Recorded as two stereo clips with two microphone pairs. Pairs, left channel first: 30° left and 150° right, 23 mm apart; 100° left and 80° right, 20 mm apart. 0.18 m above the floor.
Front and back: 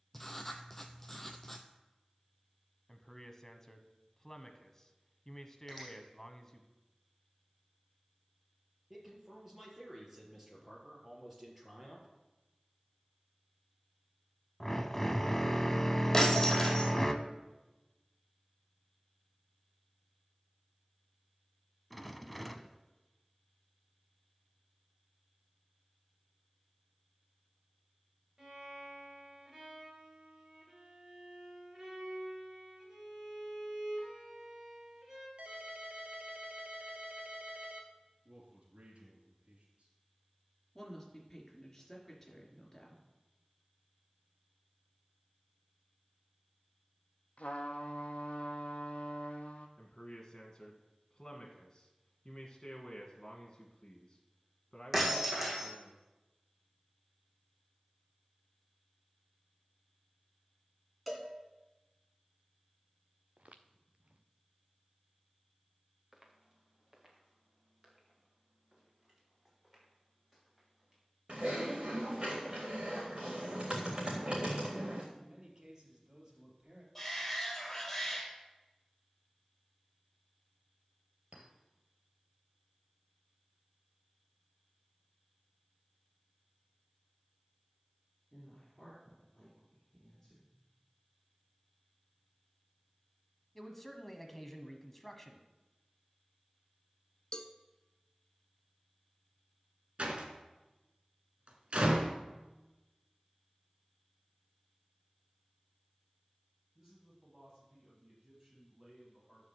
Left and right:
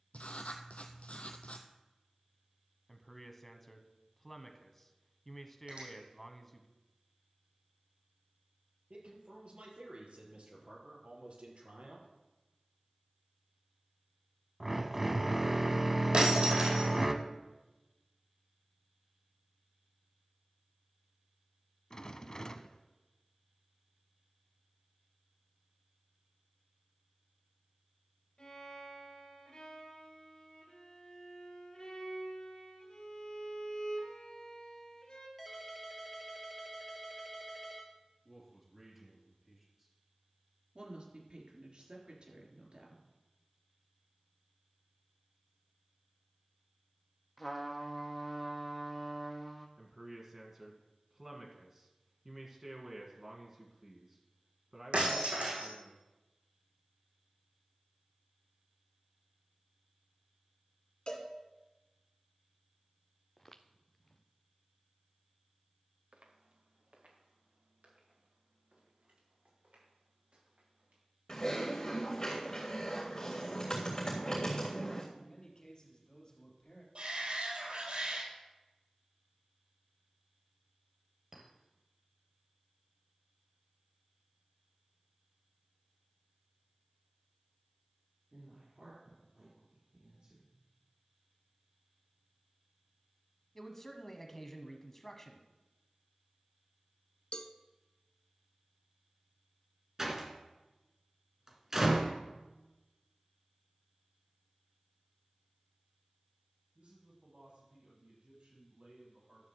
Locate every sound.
0.1 s writing: 110° left, 1.2 m
2.9 s a man speaking: 40° left, 1.0 m
5.7 s a finger snap: 55° right, 6 m
8.9 s a man speaking: 75° right, 3.5 m
14.6 s a drill: 20° right, 0.7 m
16.1 s breaking glass: 40° right, 3 m
21.9 s a rattle: 115° left, 0.6 m
28.4 s a violin: 145° left, 3.5 m
35.4 s a ringtone: 170° right, 2 m
38.2 s a man speaking: 160° right, 2.5 m
40.8 s a woman speaking: 45° right, 3 m
47.4 s a trumpet: 15° left, 1.2 m
49.8 s a man speaking: 20° right, 1.5 m
54.9 s breaking glass: 70° right, 4 m
61.1 s a cowbell: 120° left, 2 m
63.4 s footsteps: 175° right, 0.9 m
66.1 s footsteps: 80° right, 2.5 m
71.3 s typing on a keyboard: 165° left, 3.5 m
75.1 s a man speaking: 155° left, 3.5 m
77.0 s a shout: 50° right, 4.5 m
81.3 s a clink: 145° right, 3 m
88.3 s a woman speaking: 45° right, 3 m
93.5 s a man speaking: 80° left, 1.2 m
97.3 s a cowbell: 75° left, 0.8 m
100.0 s a door slam: 140° right, 1.7 m
106.8 s a man speaking: 90° right, 6.5 m